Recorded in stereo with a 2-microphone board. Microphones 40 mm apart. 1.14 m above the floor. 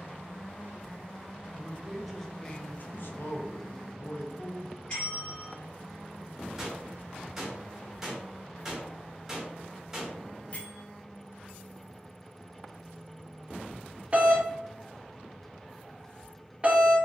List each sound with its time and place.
1.5 s a man speaking: 25° right (ahead or behind), 0.7 m; by 4.8 s 80° left, 1.3 m
4.9 s a bell: 30° left (ahead or behind), 1.1 m
6.6 s a gunshot: 10° right (ahead or behind), 0.8 m
10.5 s a bell: 35° left (ahead or behind), 0.7 m
14.1 s a doorbell: 35° right (ahead or behind), 0.5 m